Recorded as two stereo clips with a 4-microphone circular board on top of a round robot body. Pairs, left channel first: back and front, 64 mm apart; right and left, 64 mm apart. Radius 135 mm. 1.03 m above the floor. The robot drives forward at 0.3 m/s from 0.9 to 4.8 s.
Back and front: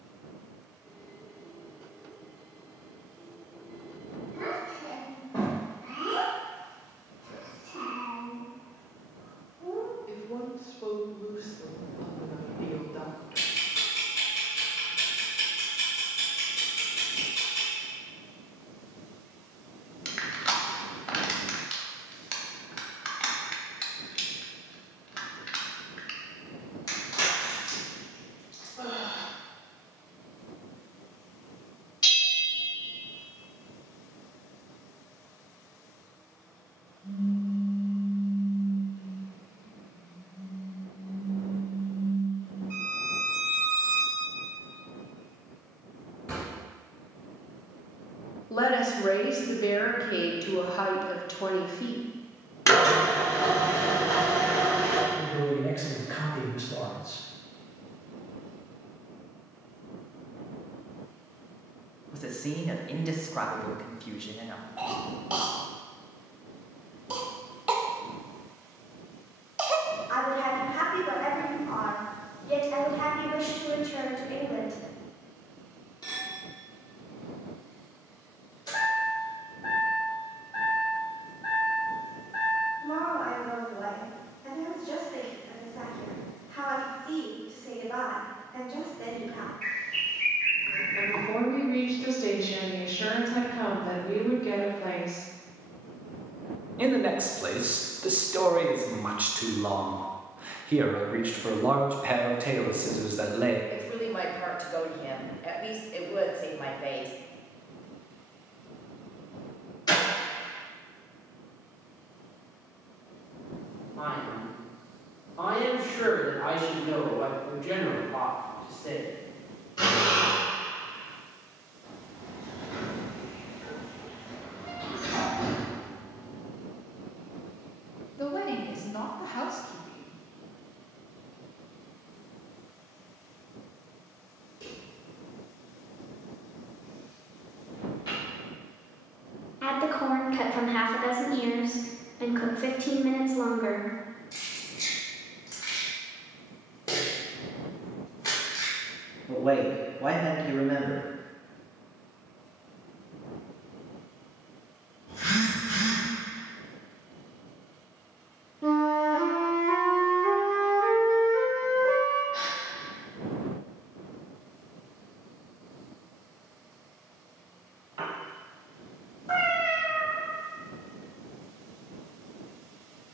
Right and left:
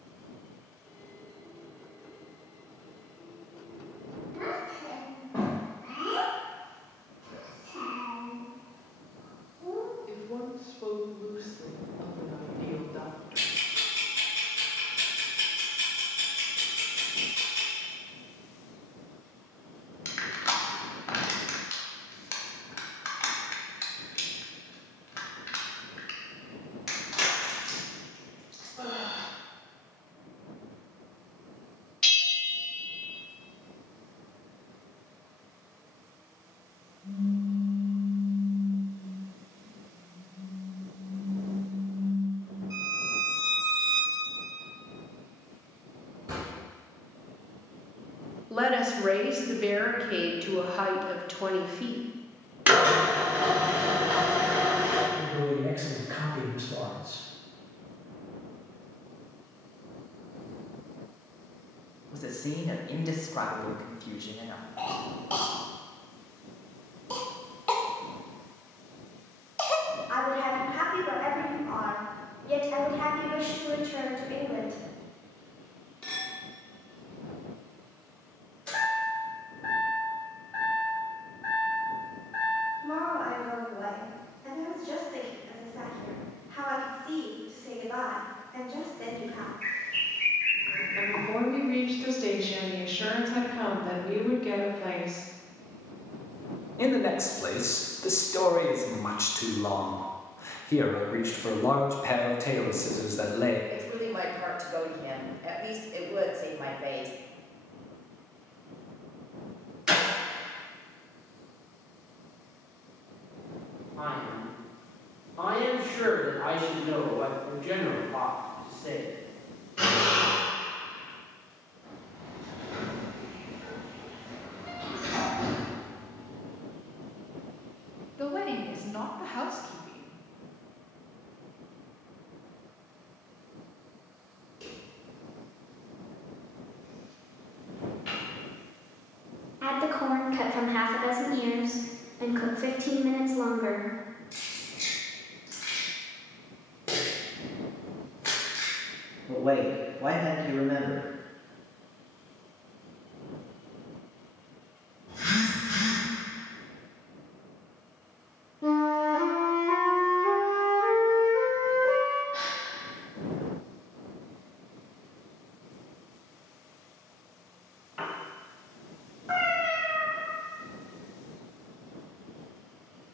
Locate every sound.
4.3 s a child speaking: 150° right, 1.7 m; by 9.9 s 155° right, 1.9 m
10.1 s a woman speaking: 145° right, 1.0 m
13.3 s ticking: 140° left, 1.2 m
20.1 s crushing: 115° right, 0.9 m
26.9 s a crack: 175° left, 1.6 m
28.8 s breathing: 140° right, 0.7 m
32.0 s a bell: 170° right, 0.9 m
37.0 s a pop: 170° right, 1.0 m
42.7 s a violin: 125° left, 0.6 m
46.3 s a thud: 110° left, 1.1 m
48.5 s a woman speaking: 170° left, 0.7 m
52.7 s a drill: 150° left, 1.3 m
55.1 s a man speaking: 140° left, 1.4 m
62.1 s a man speaking: 100° right, 0.6 m
64.8 s a cough: 50° right, 0.7 m
70.1 s a woman speaking: 150° right, 1.5 m
76.0 s a clink: 165° right, 0.9 m
78.7 s a chime: 165° right, 1.1 m
82.8 s a woman speaking: 175° right, 2.0 m
89.6 s a bird: 120° right, 0.8 m
91.0 s a woman speaking: 170° right, 1.2 m
96.8 s a man speaking: 60° right, 0.6 m
103.7 s a woman speaking: 120° left, 0.8 m
109.9 s a clap: 170° left, 1.4 m
114.0 s a man speaking: 155° right, 1.6 m
119.8 s breathing: 165° right, 1.1 m
121.8 s a sliding door: 150° left, 1.1 m
128.2 s a woman speaking: 160° right, 0.5 m
134.6 s a drawer: 175° left, 0.6 m
139.6 s a woman speaking: 120° left, 0.8 m
144.3 s keys jangling: 145° right, 0.6 m
149.3 s a man speaking: 85° left, 0.9 m
155.1 s a phone buzzing: 135° right, 1.3 m
158.6 s a flute: 115° right, 1.3 m
162.3 s a gasp: 160° right, 0.7 m
168.0 s a piano: straight ahead, 0.5 m
169.3 s a cat meowing: 175° left, 1.5 m